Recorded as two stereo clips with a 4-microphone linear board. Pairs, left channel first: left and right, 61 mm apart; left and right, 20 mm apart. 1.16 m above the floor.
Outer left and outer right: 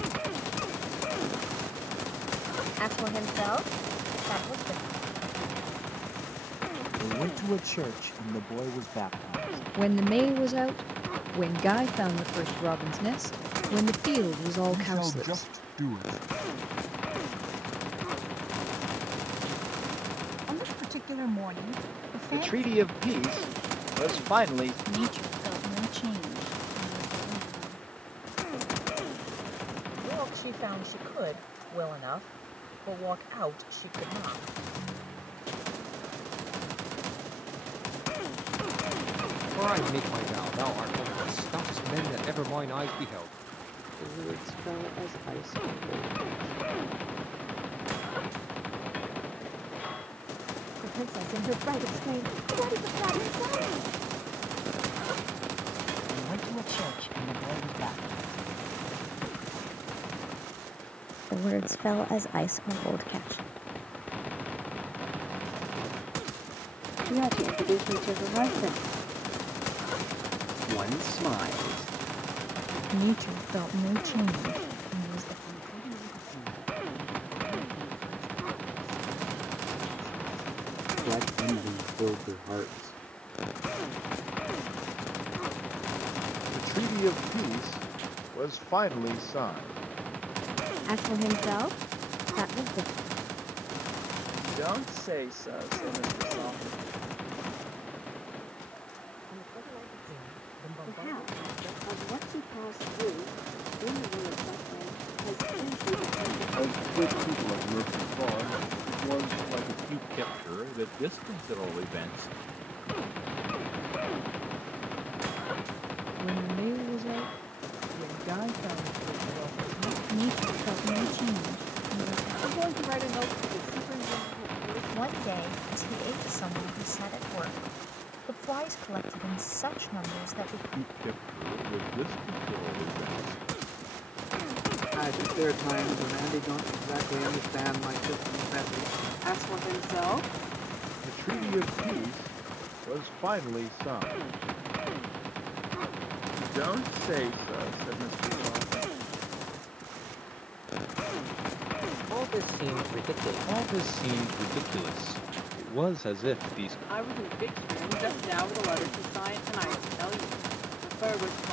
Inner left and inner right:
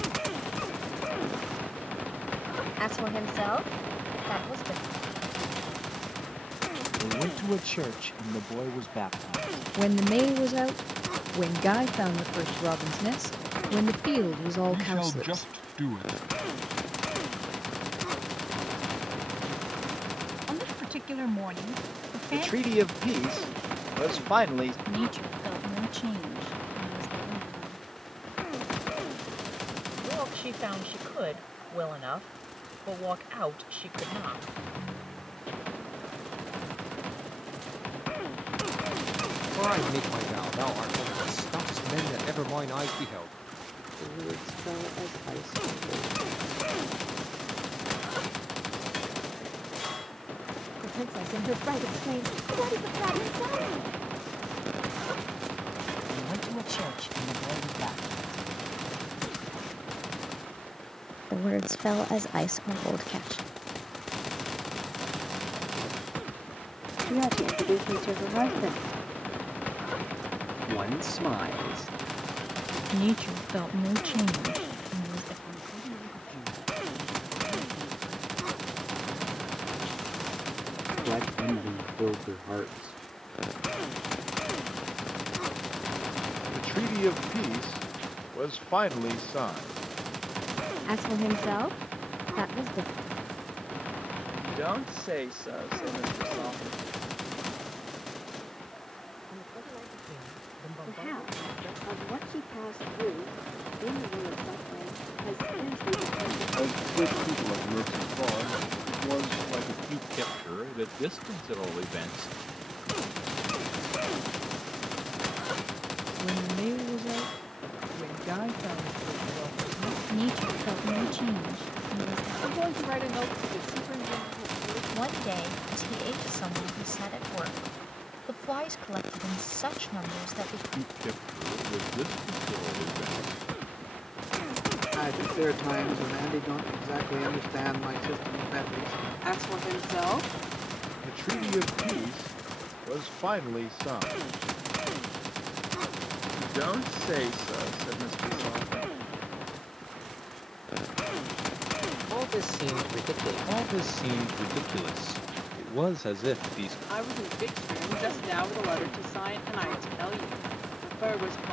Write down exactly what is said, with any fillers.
As for himself, that was different. They went to a church and the boy was baptized. When the May was out, when Guy found the first robin's nest, when the field was all we cowslips. Shall just do it. On this particular morning, the, the Treaty of Peace was finally... Nature felt no change. Walk she found she could, well enough, but walk out she could not. For I make my vow, thou art one of the stoutest men that ever mine eyes beheld. The words fell as ice The princess in her fright exclaimed, "What is the flat inside?" They went to a church and the boy was baptized. The words fell as ice on old Ketch. She had to introduce me to her husband. One smiles. Nature felt no change and was the Black envy filled her heart. The Treaty of Peace was finally signed. As for himself, that was different. Don't say so, said Mister Sloth. The house of what he passed through in the way of suffering has been through the As good people at Murphy Farm, it was like a few kept her at a distance at all events. When the May was out, when Guy found the first robin's nature felt no change. I'm going to write a note to the superintendent. One day, as he ate somewhere, he sat at work. The flies collected in such numbers that we kept her with this I think there are times when Andy don't exactly understand my system of ethics. As for himself, the Treaty of Peace was finally signed. Don't say so, said Mister Sloth. All this seemed ridiculous. All this seemed ridiculous. It was as if these... I was in Vic's room just now with a letter to sign tonight to tell you. The fur was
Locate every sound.
2.8 s a woman speaking: 25° left (ahead or behind); by 5.1 s 20° left (ahead or behind)
7.0 s a man speaking: 60° left (ahead or behind)
9.8 s a woman speaking: centre (ahead or behind)
14.7 s a man speaking: 80° right
20.5 s a woman speaking: 80° right
22.3 s a man speaking: 25° right (ahead or behind)
24.9 s a woman speaking: 5° right (ahead or behind)
30.0 s a woman speaking: 85° right
34.6 s a ringtone: 15° left (ahead or behind)
39.6 s a man speaking: 20° right (ahead or behind)
44.0 s a woman speaking: centre (ahead or behind)
50.8 s a woman speaking: 45° right (ahead or behind)
56.1 s a man speaking: 20° left (ahead or behind)
61.3 s a woman speaking: 40° left (ahead or behind)
67.0 s a woman speaking: 25° right (ahead or behind)
70.7 s a man speaking: 15° left (ahead or behind)
72.9 s a woman speaking: 70° right (ahead or behind)
75.5 s a man speaking: 70° left (ahead or behind)
81.0 s a man speaking: 80° right
86.5 s a man speaking: 70° left (ahead or behind)
90.9 s a woman speaking: 20° right (ahead or behind)
94.4 s a woman speaking: 60° right (ahead or behind)
99.3 s a man speaking: 45° right (ahead or behind)
100.9 s a woman speaking: 70° left (ahead or behind)
106.5 s a man speaking: 55° left (ahead or behind)
109.9 s a man speaking: 40° right (ahead or behind)
116.2 s a woman speaking: 60° right (ahead or behind)
120.1 s a woman speaking: 40° right (ahead or behind)
122.4 s a man speaking: 40° right (ahead or behind)
124.9 s a woman speaking: 50° left (ahead or behind)
130.7 s a man speaking: 70° right (ahead or behind)
134.9 s a man speaking: 25° left (ahead or behind)
139.2 s a woman speaking: 50° left (ahead or behind)
141.1 s a man speaking: 45° right (ahead or behind)
146.4 s a woman speaking: 35° right (ahead or behind)
152.1 s a man speaking: 35° right (ahead or behind)
153.5 s a man speaking: 10° left (ahead or behind)
156.9 s a woman speaking: 35° left (ahead or behind)